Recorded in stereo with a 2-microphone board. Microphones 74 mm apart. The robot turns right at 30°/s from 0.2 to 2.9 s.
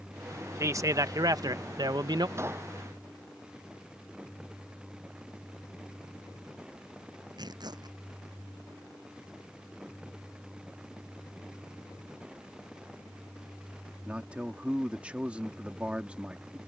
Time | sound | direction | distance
0.6 | a man speaking | 135° right | ?
2.4 | a gunshot | 35° right (ahead or behind) | ?
7.4 | tearing paper | 65° right (ahead or behind) | ?
14.1 | a man speaking | 15° right (ahead or behind) | ?